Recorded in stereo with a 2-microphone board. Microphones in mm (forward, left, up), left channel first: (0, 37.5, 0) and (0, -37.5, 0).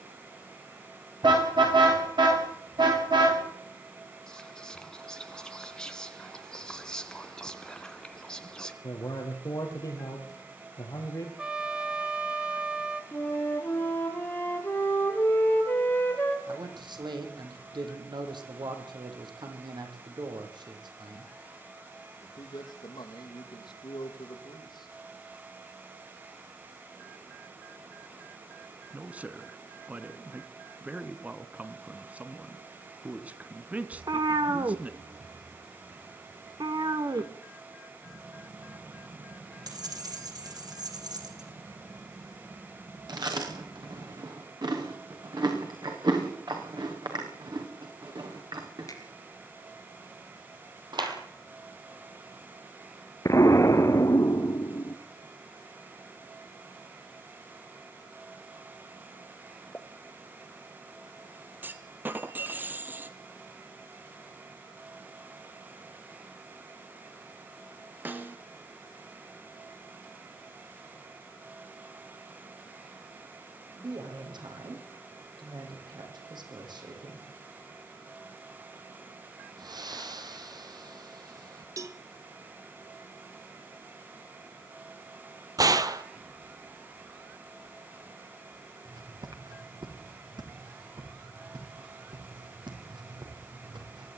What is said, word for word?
The word, the four to be held, the hungry. I went to sleep and didn't notice the water till it was coming in at the door, she explained. If he gets the money, you can squeal to the police. No, sir, but it might very well come from someone who is convinced that he's listening. Be out on time, demanded Cat, his voice shaking.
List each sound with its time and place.
1.2 s a car horn: 80° right, 7.5 m
4.3 s whispering: 10° left (ahead or behind), 1.8 m
8.8 s a man speaking: 50° left (ahead or behind), 4 m
11.4 s a trumpet: 10° right (ahead or behind), 1.8 m
13.1 s a flute: 25° left (ahead or behind), 3 m
16.5 s a man speaking: 80° right, 5 m
22.2 s a man speaking: 70° left (ahead or behind), 4 m
28.9 s a man speaking: 20° right (ahead or behind), 1.1 m
33.9 s a cat meowing: 65° right (ahead or behind), 1.7 m
38.0 s keys jangling: 60° right (ahead or behind), 5.5 m
43.1 s chewing: 70° right (ahead or behind), 5 m
48.9 s a finger snap: 50° left (ahead or behind), 4.5 m
50.9 s a clap: 75° right (ahead or behind), 4.5 m
53.2 s an explosion: 45° left (ahead or behind), 1.7 m
59.7 s a pop: 20° left (ahead or behind), 0.6 m
61.6 s a clunk: 25° right (ahead or behind), 1.3 m
68.0 s a snare drum: 25° right (ahead or behind), 1.9 m
73.7 s a woman speaking: 75° right (ahead or behind), 8 m
79.6 s breathing: 65° right (ahead or behind), 3 m
81.8 s a cowbell: 45° right (ahead or behind), 1.2 m
85.6 s a gunshot: 50° right (ahead or behind), 1.3 m
88.8 s footsteps: 70° right (ahead or behind), 3.5 m; by 94.1 s 80° right, 6.5 m